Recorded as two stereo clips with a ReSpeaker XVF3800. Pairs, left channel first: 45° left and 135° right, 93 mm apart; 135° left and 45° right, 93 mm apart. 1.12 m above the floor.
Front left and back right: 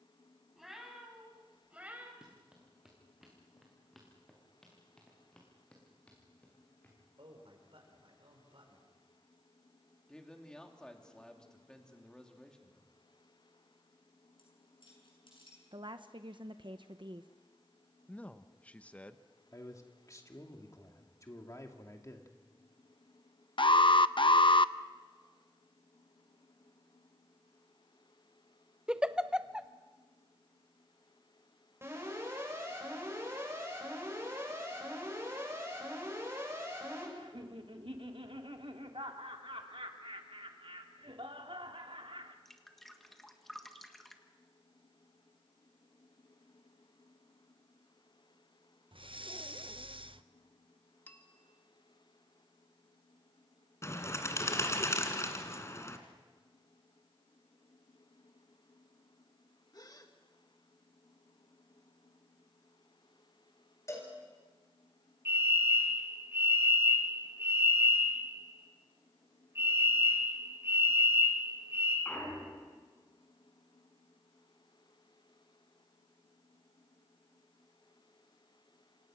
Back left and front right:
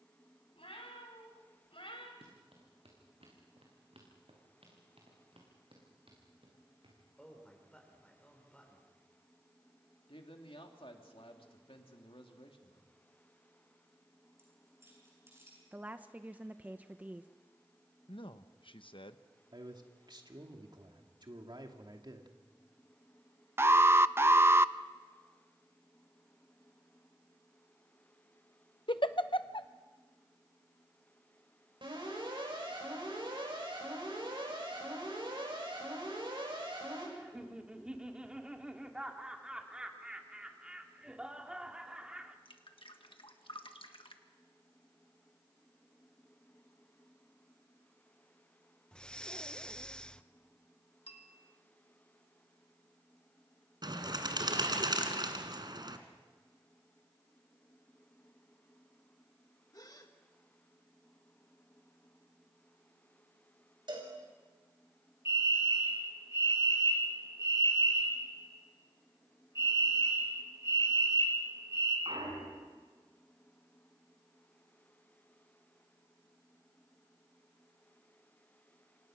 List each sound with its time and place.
0.6 s a cat meowing: 140° left, 5 m; by 2.1 s 155° left, 3.5 m
2.2 s running footsteps: 55° right, 6 m; by 7.0 s 25° right, 8.5 m
7.2 s a man speaking: 145° right, 5 m
10.1 s a man speaking: 125° left, 3 m
14.4 s keys jangling: 20° left, 8 m
15.7 s a woman speaking: 115° right, 0.8 m
18.1 s a man speaking: 120° left, 1.1 m
19.5 s a man speaking: 10° right, 2.5 m
23.6 s an alarm: 20° left, 0.6 m
28.9 s a giggle: 145° left, 0.8 m
31.8 s an alarm: 70° right, 7.5 m
37.2 s laughter: 125° right, 2 m
42.5 s dripping: 130° left, 1.6 m
48.9 s breathing: 145° right, 0.6 m
51.1 s a bell: 120° left, 1.9 m
53.8 s a bird: 10° right, 2 m
59.7 s a gasp: 90° left, 1.5 m
63.9 s a cowbell: 10° right, 5 m
65.2 s a fire alarm: 165° left, 4.5 m
72.0 s a clunk: 25° right, 4.5 m